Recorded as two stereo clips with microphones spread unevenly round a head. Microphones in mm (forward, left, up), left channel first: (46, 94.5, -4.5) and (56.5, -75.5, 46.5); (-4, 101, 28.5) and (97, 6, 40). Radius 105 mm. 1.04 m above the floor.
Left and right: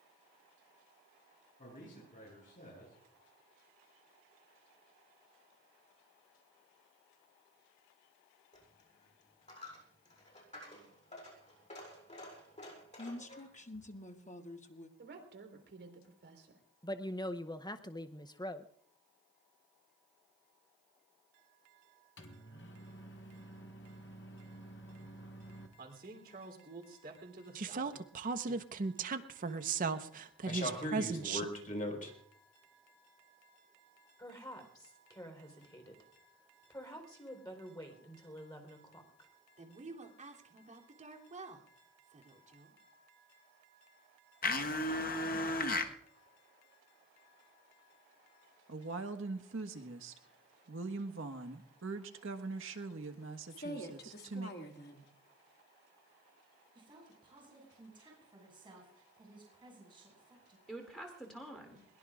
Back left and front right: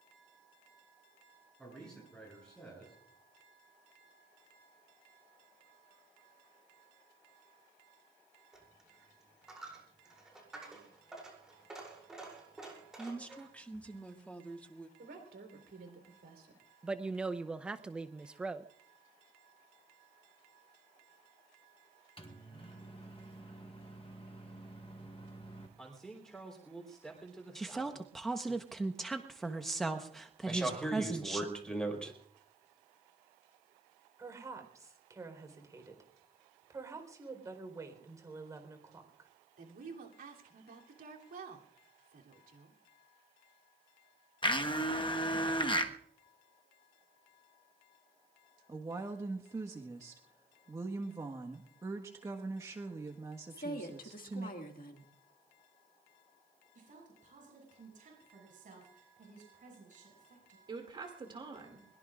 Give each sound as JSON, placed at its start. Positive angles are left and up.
{"t": 1.6, "sound": "a man speaking", "azimuth_deg": 50, "distance_m": 9.0}
{"t": 8.5, "sound": "a dropped coin", "azimuth_deg": 45, "distance_m": 8.0}
{"t": 13.0, "sound": "a woman speaking", "azimuth_deg": 60, "distance_m": 1.8}
{"t": 15.0, "sound": "a woman speaking", "azimuth_deg": -65, "distance_m": 4.0}
{"t": 16.8, "sound": "a woman speaking", "azimuth_deg": 40, "distance_m": 0.8}
{"t": 22.2, "sound": "a microwave", "azimuth_deg": 85, "distance_m": 1.9}
{"t": 25.8, "sound": "a man speaking", "azimuth_deg": -135, "distance_m": 3.5}
{"t": 27.6, "sound": "a woman speaking", "azimuth_deg": -140, "distance_m": 0.9}
{"t": 30.5, "sound": "a man speaking", "azimuth_deg": 55, "distance_m": 5.5}
{"t": 34.2, "sound": "a woman speaking", "azimuth_deg": 25, "distance_m": 4.0}
{"t": 39.6, "sound": "a woman speaking", "azimuth_deg": -35, "distance_m": 3.0}
{"t": 44.4, "sound": "a blender", "azimuth_deg": 85, "distance_m": 1.3}
{"t": 48.7, "sound": "a woman speaking", "azimuth_deg": -120, "distance_m": 1.4}
{"t": 53.5, "sound": "a woman speaking", "azimuth_deg": 125, "distance_m": 2.5}
{"t": 56.8, "sound": "a woman speaking", "azimuth_deg": -20, "distance_m": 7.0}
{"t": 60.7, "sound": "a woman speaking", "azimuth_deg": 10, "distance_m": 2.5}